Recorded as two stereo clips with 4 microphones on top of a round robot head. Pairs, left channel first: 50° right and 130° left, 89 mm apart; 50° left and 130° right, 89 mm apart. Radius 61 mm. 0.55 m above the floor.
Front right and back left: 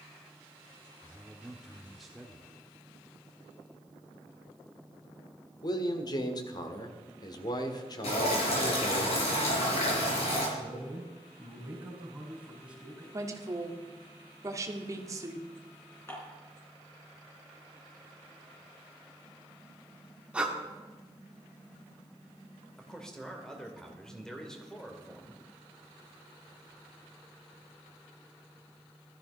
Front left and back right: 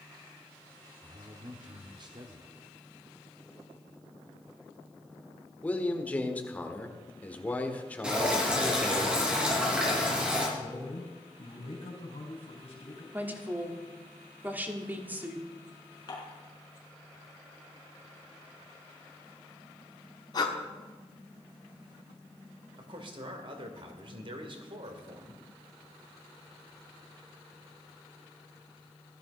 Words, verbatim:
William James Connor, his wife, child, twenty-four. Russian beet soup. Of course, there are other powders, and there is chloroform.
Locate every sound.
1.0 s a man speaking: 140° right, 1.2 m
5.6 s a man speaking: 20° right, 1.7 m
8.0 s dripping: 50° right, 5 m
10.6 s a man speaking: 55° left, 4 m
13.1 s a woman speaking: 165° left, 1.7 m
16.1 s dishes clattering: 10° left, 4 m
20.3 s breathing: 55° left, 1.6 m
22.8 s a man speaking: 130° right, 2.5 m